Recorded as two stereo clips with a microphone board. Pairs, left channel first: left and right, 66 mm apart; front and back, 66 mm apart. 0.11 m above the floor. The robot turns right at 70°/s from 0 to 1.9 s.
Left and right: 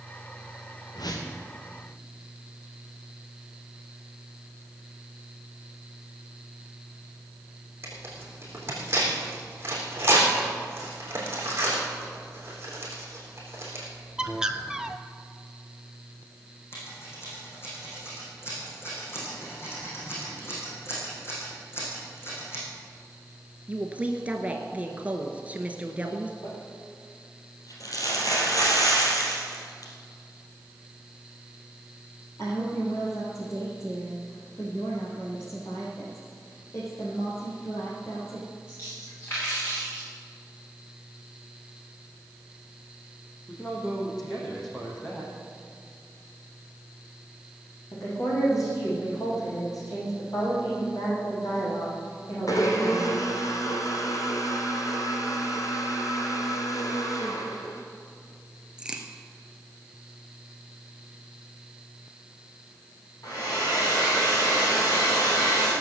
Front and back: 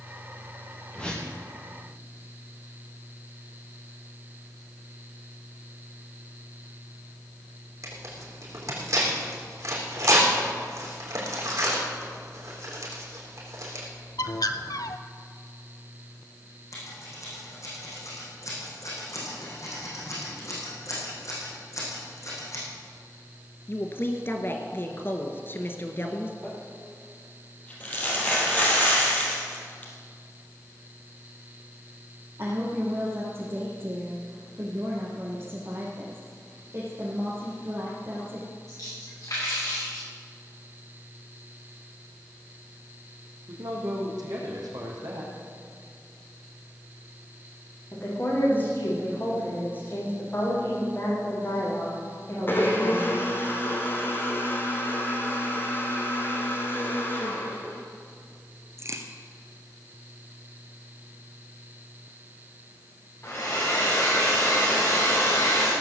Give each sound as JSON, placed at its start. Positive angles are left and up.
{"t": 0.9, "sound": "a whoosh", "azimuth_deg": 70, "distance_m": 3.0}
{"t": 7.8, "sound": "tearing paper", "azimuth_deg": -145, "distance_m": 4.0}
{"t": 14.2, "sound": "a bird", "azimuth_deg": -10, "distance_m": 0.6}
{"t": 16.7, "sound": "scissors", "azimuth_deg": 40, "distance_m": 5.5}
{"t": 23.7, "sound": "a woman speaking", "azimuth_deg": -35, "distance_m": 1.4}
{"t": 26.4, "sound": "crumpling", "azimuth_deg": 65, "distance_m": 3.5}
{"t": 32.4, "sound": "a woman speaking", "azimuth_deg": 140, "distance_m": 4.0}
{"t": 38.7, "sound": "a splash", "azimuth_deg": 35, "distance_m": 6.5}
{"t": 43.5, "sound": "a man speaking", "azimuth_deg": 175, "distance_m": 4.0}
{"t": 47.9, "sound": "a woman speaking", "azimuth_deg": 60, "distance_m": 6.0}
{"t": 52.5, "sound": "a blender", "azimuth_deg": 55, "distance_m": 1.9}
{"t": 58.8, "sound": "a crack", "azimuth_deg": -160, "distance_m": 1.5}
{"t": 63.2, "sound": "a hair dryer", "azimuth_deg": 55, "distance_m": 6.0}